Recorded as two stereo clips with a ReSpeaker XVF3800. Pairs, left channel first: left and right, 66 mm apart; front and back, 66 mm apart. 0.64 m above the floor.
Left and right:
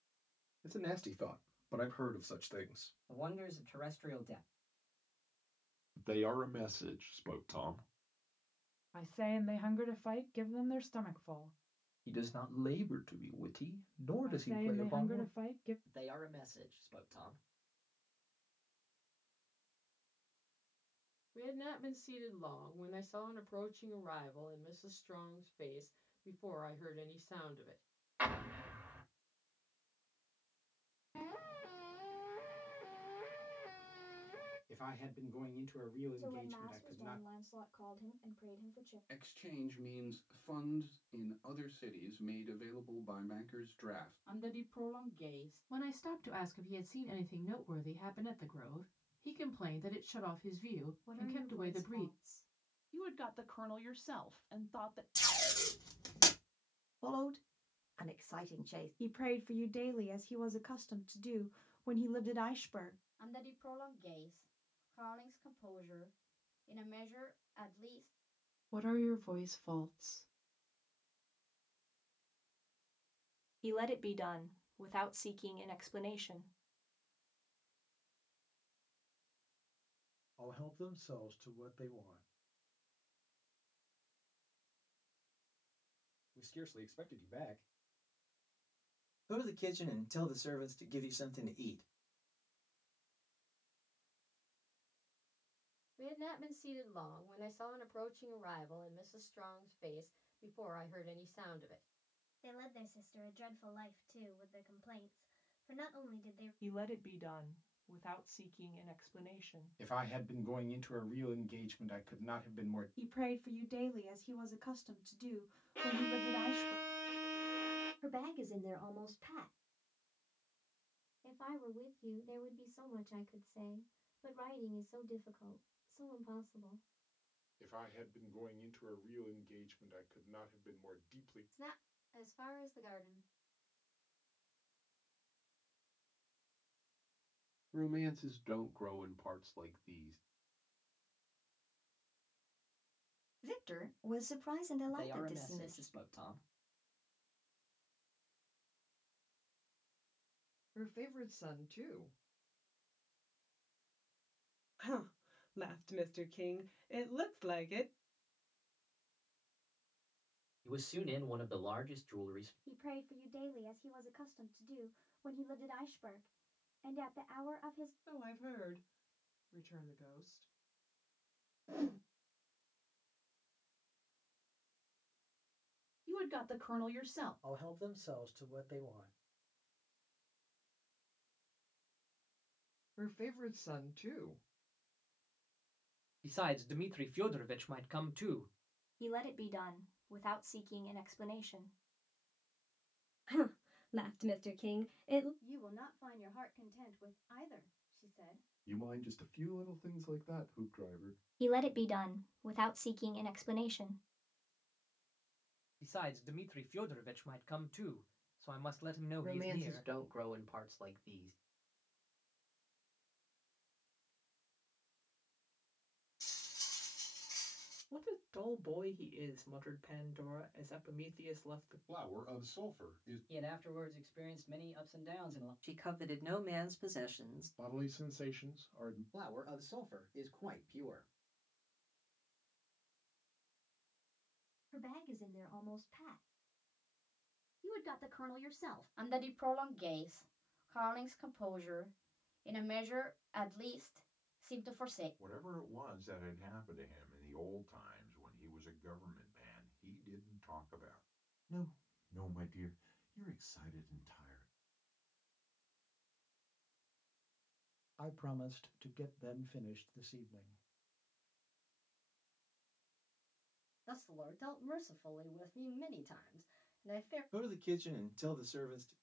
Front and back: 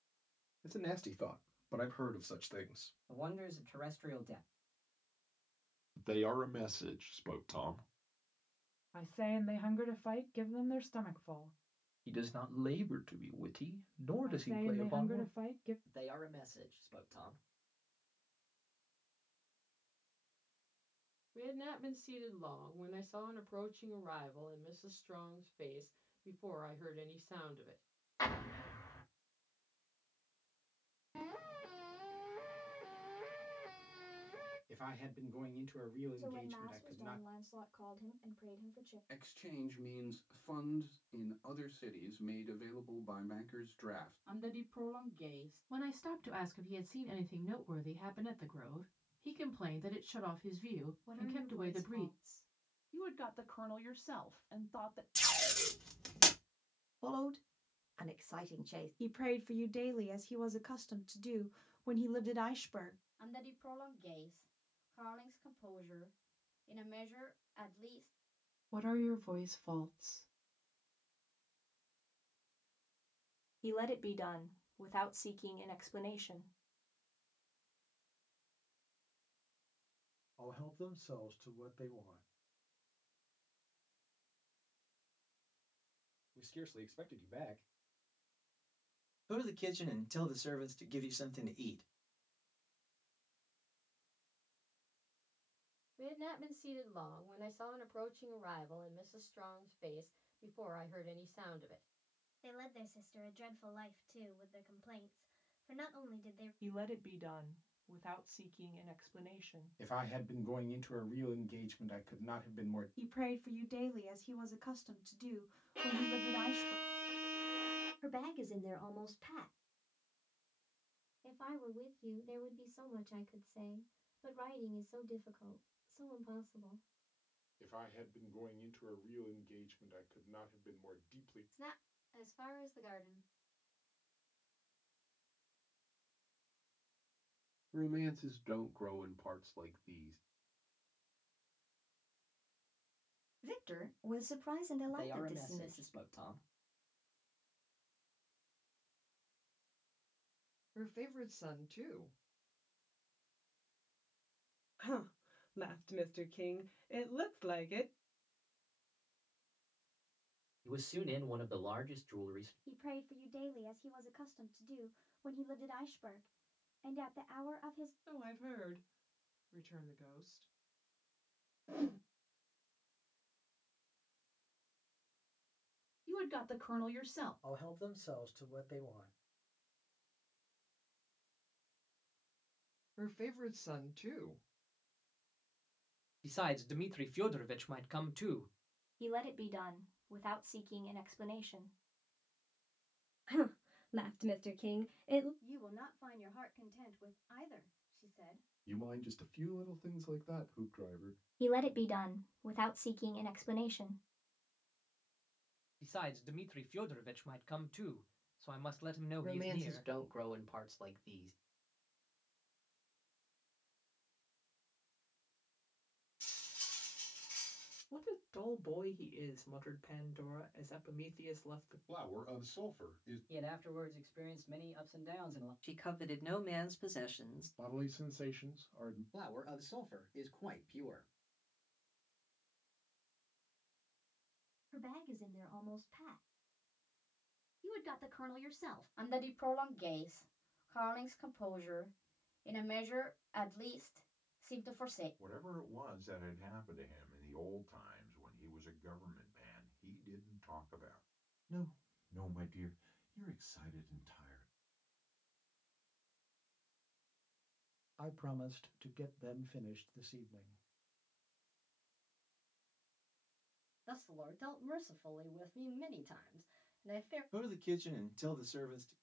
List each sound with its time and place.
0.6 s a man speaking: 65° right, 0.9 m; by 3.0 s 75° left, 1.3 m
3.1 s a man speaking: 130° left, 1.4 m
6.0 s a man speaking: 110° right, 0.6 m
8.9 s a woman speaking: 30° left, 0.6 m
12.1 s a man speaking: 110° left, 0.8 m
14.2 s a woman speaking: 135° left, 0.6 m
15.8 s a man speaking: 150° right, 1.4 m
21.4 s a woman speaking: 120° left, 1.1 m
28.2 s an explosion: 25° right, 0.7 m
31.1 s a squeak: 120° left, 0.6 m
34.7 s a man speaking: 125° left, 1.6 m
36.2 s a woman speaking: 115° left, 1.4 m
39.1 s a man speaking: 35° left, 1.2 m
44.3 s a woman speaking: 130° left, 1.6 m
45.7 s a woman speaking: 115° left, 1.7 m
51.1 s a woman speaking: 70° left, 1.5 m
52.9 s a woman speaking: 20° left, 0.7 m
55.1 s tape being pulled: 80° left, 0.8 m
57.0 s a woman speaking: 120° left, 0.6 m
59.0 s a woman speaking: 90° left, 0.6 m
63.2 s a woman speaking: 80° left, 1.5 m
68.7 s a woman speaking: 145° left, 1.1 m
73.6 s a woman speaking: 5° left, 0.7 m
80.4 s a man speaking: 35° left, 0.8 m
86.3 s a man speaking: 115° left, 1.7 m
89.3 s a man speaking: 85° left, 1.1 m
96.0 s a woman speaking: 125° left, 1.7 m
102.4 s a woman speaking: 95° left, 1.5 m
106.6 s a woman speaking: 130° left, 0.7 m
109.8 s a man speaking: 20° left, 1.1 m
113.0 s a woman speaking: 45° left, 1.1 m
115.8 s a violin: 120° left, 1.4 m
118.0 s a woman speaking: 90° right, 0.7 m
121.2 s a woman speaking: 75° left, 1.5 m
127.6 s a man speaking: 5° right, 1.0 m
131.5 s a woman speaking: 50° left, 1.7 m
137.7 s a man speaking: 170° right, 0.7 m
143.4 s a woman speaking: 170° left, 0.9 m
144.9 s a man speaking: 30° left, 1.4 m
150.8 s a woman speaking: 85° left, 0.7 m
154.8 s a woman speaking: 5° left, 0.8 m
160.7 s a man speaking: 170° right, 1.0 m
162.7 s a woman speaking: 120° right, 1.2 m
168.1 s a woman speaking: 90° left, 1.0 m
171.7 s a whoosh: 125° right, 0.8 m
176.1 s a woman speaking: 60° right, 1.1 m
177.4 s a man speaking: 55° right, 1.0 m
183.0 s a woman speaking: 85° left, 0.6 m
186.2 s a man speaking: 80° right, 0.7 m
189.0 s a woman speaking: 120° left, 1.0 m
193.3 s a woman speaking: 150° right, 0.5 m
195.4 s a woman speaking: 60° left, 1.6 m
198.7 s a man speaking: 80° left, 1.6 m
201.4 s a woman speaking: 10° left, 0.6 m
205.8 s a man speaking: 60° left, 0.7 m
209.2 s a man speaking: 95° right, 0.9 m
216.2 s cutlery clinking: 60° left, 0.8 m
217.9 s a woman speaking: 40° right, 0.8 m
221.9 s a man speaking: 55° right, 1.4 m
223.3 s a man speaking: straight behind, 1.3 m
225.6 s a man speaking: 55° right, 0.7 m
227.6 s a man speaking: 140° right, 0.6 m
229.1 s a man speaking: 90° right, 0.9 m
234.7 s a woman speaking: 130° left, 1.5 m
237.6 s a woman speaking: 95° left, 1.6 m
239.0 s a woman speaking: 20° right, 1.0 m
245.2 s a man speaking: 150° right, 0.9 m
251.5 s a man speaking: 125° left, 1.6 m
258.0 s a man speaking: 130° left, 0.7 m
263.9 s a man speaking: 125° left, 1.0 m
267.3 s a man speaking: 130° right, 1.4 m